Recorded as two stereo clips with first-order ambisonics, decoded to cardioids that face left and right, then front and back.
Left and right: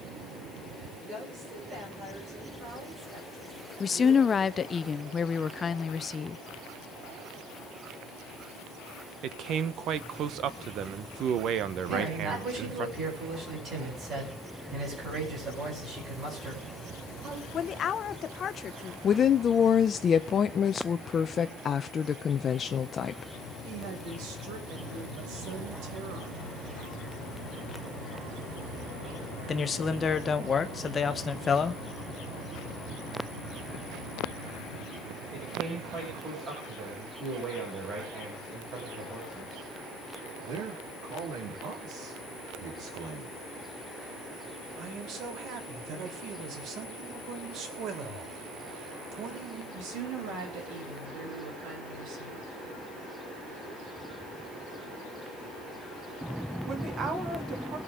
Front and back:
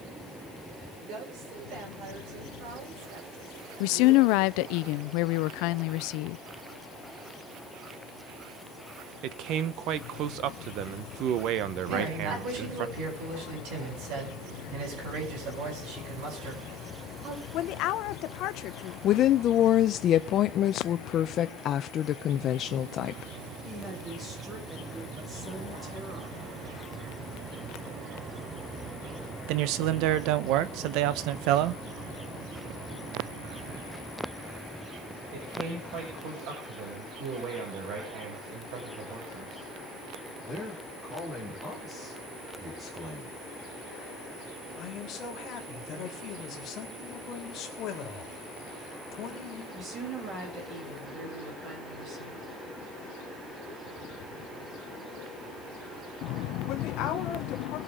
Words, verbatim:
We soon arrived at Egan, where we were kindly received. It came quite close up to them and flew away on their right hand. That she looked here foolishly timid, said, in as courageous a voice as she could muster. When the hour of departure came. Within doors, the appointments were perfect after the conventional type. He had been stricken with a sudden terror. Then your cylinder don't work, said the obstinate fellow. It came quite close up to them and flew away on their right hand in front of the horses. They're calling us, he exclaimed. I am so happy that I feel as if something were going to spoil it all. Twenty We soon arrived at Egan, where we were kindly received. When the hour of departure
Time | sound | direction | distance
1.0 | a woman speaking | 155° right | 5 m
3.8 | a woman speaking | 20° left | 0.6 m
9.2 | a man speaking | 140° right | 1.0 m
11.9 | a man speaking | 150° right | 9.5 m
17.5 | a woman speaking | 30° left | 0.9 m
19.0 | a woman speaking | 35° left | 0.6 m
23.6 | a woman speaking | 110° right | 6 m
29.5 | a man speaking | 160° left | 1.0 m
35.3 | a man speaking | 145° right | 7 m
40.4 | a man speaking | 105° right | 4.5 m
44.8 | a man speaking | 50° right | 4 m
49.7 | a woman speaking | 125° right | 8 m
56.7 | a woman speaking | 35° right | 2.5 m